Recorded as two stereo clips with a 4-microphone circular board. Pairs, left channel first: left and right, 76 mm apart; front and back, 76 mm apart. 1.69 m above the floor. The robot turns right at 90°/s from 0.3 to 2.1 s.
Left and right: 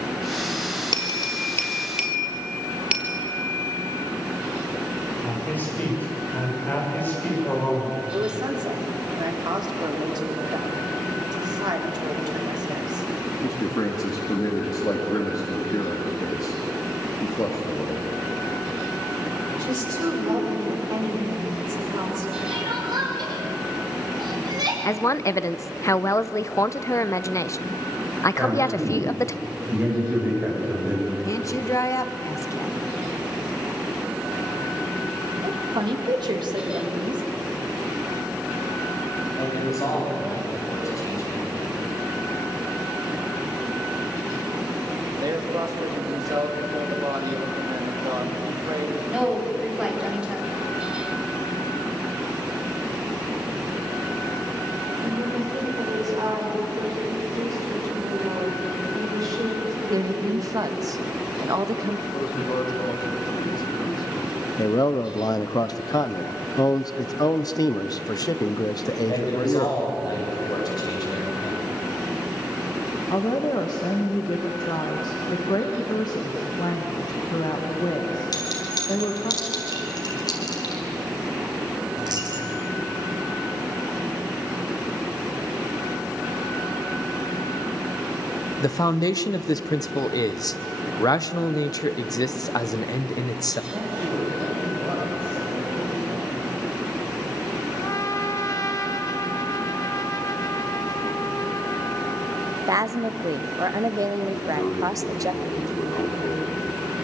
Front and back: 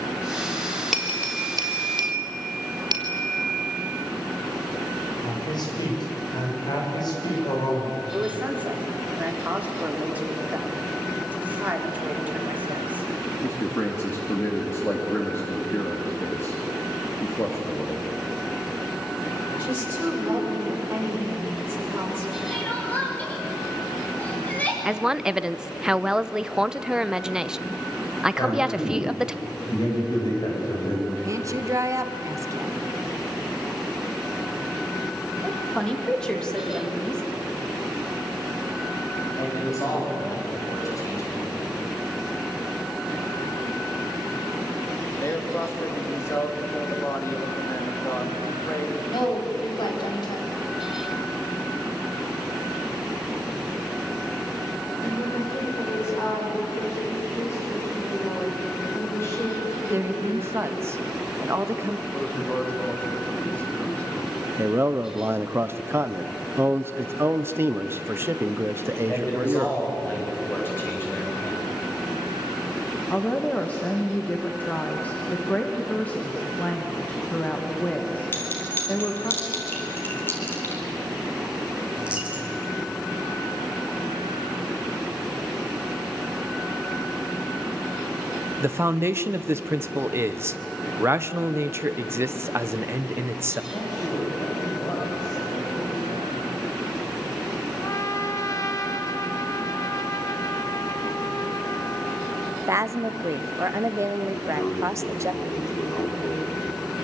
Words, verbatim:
At his feet, and at his feet alone. It was sunset, and I paused for a moment to look up. I sighed as I returned my steps. Mister Francis permitted a slight grimace to appear on his face. He flushed a little. Just too lovely for anything, Missus Constance. As one evidence how Wellesley haunted her imagination, I copy out a few of the... T- Can't you dry up? asked Jack. What funny creatures, said Louise. And it was all to change me. They have prostrated themselves before the body of the man of God and prayed. No, replied Gunther. And when I think of this hour, there's an instant in the Lord, and the shade. There had been floods, and all the country. A railroad line across the continent owns its own steamers for shipping goods to Asia or Europe. Although there are so many different tribes with great diversities of language throughout the West, there were probably... The foundation of this principle is, rational nature exists as an end in itself. Spasm of grief or unavailingly bred crossed the jeopardy.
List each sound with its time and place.
0.9 s a bell: 90° left, 3.5 m; by 3.8 s 160° right, 3.5 m
5.2 s a man speaking: 25° left, 7.5 m
8.1 s a man speaking: 110° right, 4 m
13.4 s a man speaking: 60° left, 3 m
19.6 s a woman speaking: 115° right, 8 m
22.5 s crying: 70° right, 5 m
24.9 s a woman speaking: 105° left, 0.8 m
28.4 s a man speaking: 25° right, 8.5 m
31.2 s a woman speaking: 135° left, 1.7 m
35.4 s a woman speaking: 80° right, 3 m
39.3 s a man speaking: 45° left, 10 m
45.2 s a man speaking: 55° right, 3 m
49.1 s a woman speaking: 15° right, 5 m
55.0 s a woman speaking: 55° right, 7 m
59.9 s a woman speaking: 125° right, 2.0 m
62.1 s a man speaking: 70° left, 4 m
64.6 s a man speaking: 120° left, 1.0 m
69.1 s a man speaking: 60° left, 9.5 m
73.1 s a woman speaking: 70° left, 2 m
78.3 s a clink: 60° left, 4.5 m
82.0 s a dropped coin: 105° right, 4.5 m
88.6 s a man speaking: 125° left, 1.1 m
93.7 s a man speaking: 30° right, 8.5 m
97.8 s a trumpet: 45° left, 1.5 m
102.7 s a woman speaking: 130° right, 0.9 m
104.3 s a man speaking: 50° left, 4 m